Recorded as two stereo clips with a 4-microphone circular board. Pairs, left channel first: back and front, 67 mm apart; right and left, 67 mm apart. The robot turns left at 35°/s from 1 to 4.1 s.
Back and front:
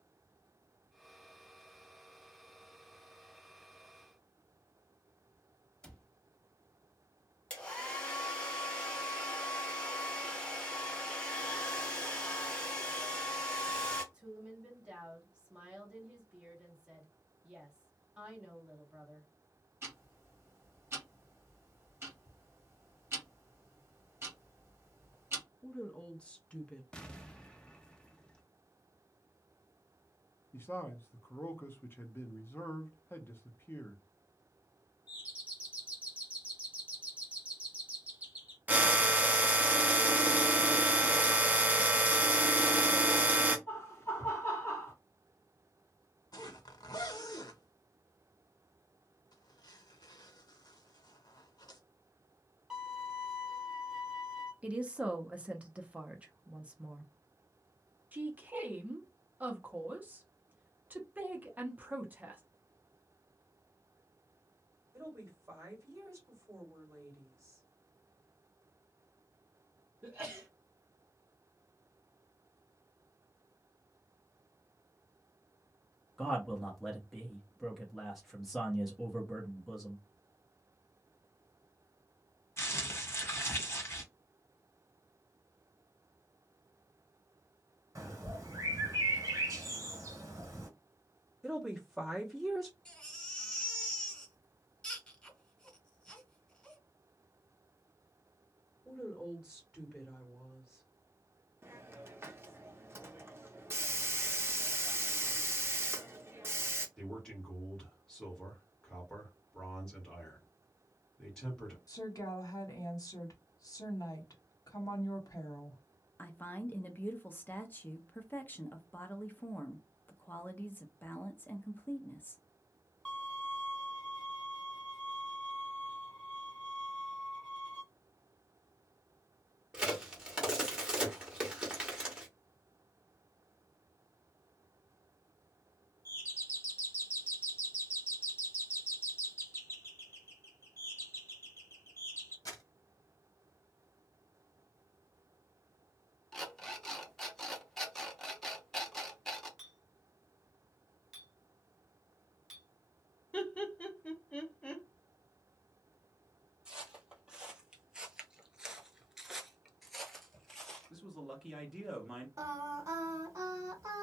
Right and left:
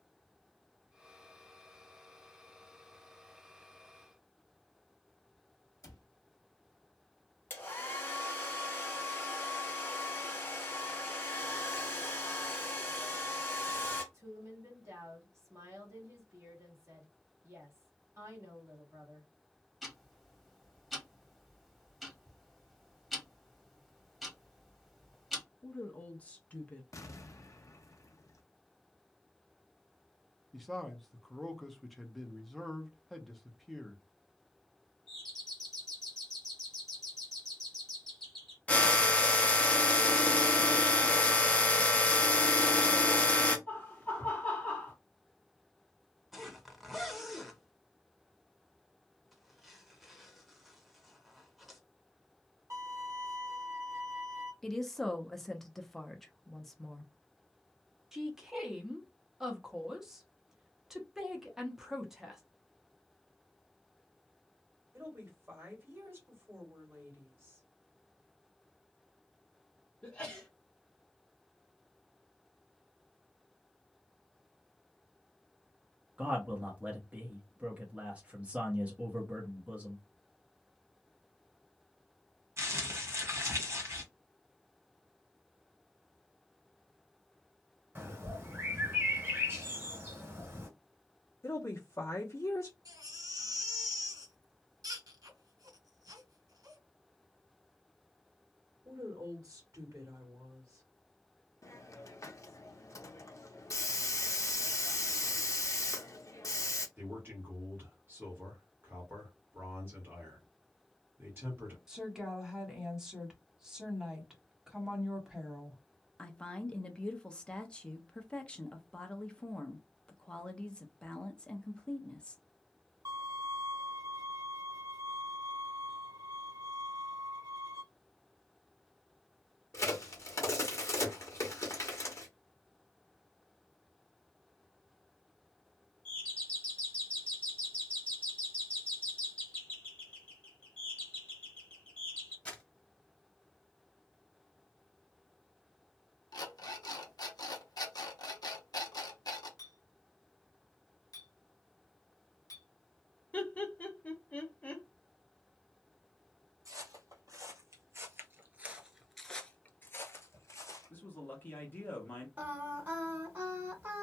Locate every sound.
5.8 s a cupboard door: 100° right, 0.8 m
7.5 s a hair dryer: 115° right, 0.9 m
14.1 s a woman speaking: 70° left, 1.5 m
19.8 s ticking: 5° left, 1.3 m
25.6 s a woman speaking: 130° right, 0.6 m
26.9 s an explosion: 105° right, 0.5 m
30.5 s a man speaking: straight behind, 0.6 m
35.1 s a doorbell: 15° right, 1.1 m
38.7 s a drill: 40° right, 0.6 m
43.7 s laughter: 150° right, 1.6 m
46.3 s a zipper: straight behind, 0.7 m
52.7 s a violin: 85° left, 1.2 m
54.6 s a woman speaking: 10° right, 0.5 m
58.1 s a woman speaking: 15° left, 0.8 m
64.9 s a woman speaking: 40° left, 1.4 m
70.0 s a sneeze: 25° right, 0.9 m
76.2 s a man speaking: 90° left, 0.9 m
82.6 s crumpling: 130° left, 1.0 m
88.0 s a bird: 35° left, 1.5 m
91.4 s a woman speaking: 80° right, 0.9 m
92.8 s a baby crying: 105° left, 1.6 m
98.8 s a woman speaking: 95° left, 1.4 m
101.6 s a hiss: 50° right, 0.5 m
107.0 s a man speaking: 110° left, 1.4 m
111.9 s a woman speaking: 170° left, 1.0 m
116.2 s a woman speaking: 150° right, 0.6 m
123.0 s a violin: 100° left, 1.6 m
129.7 s a crack: 75° right, 1.1 m
136.1 s a doorbell: 150° right, 2.0 m
142.4 s crumpling: 160° right, 1.1 m
146.3 s an alarm clock: 95° right, 0.7 m
149.6 s a clink: 85° right, 1.2 m
153.3 s laughter: 130° right, 0.6 m
156.7 s footsteps: 75° left, 1.4 m; by 161.0 s 95° right, 1.1 m
160.9 s a man speaking: 75° right, 1.0 m
162.4 s singing: 35° left, 1.0 m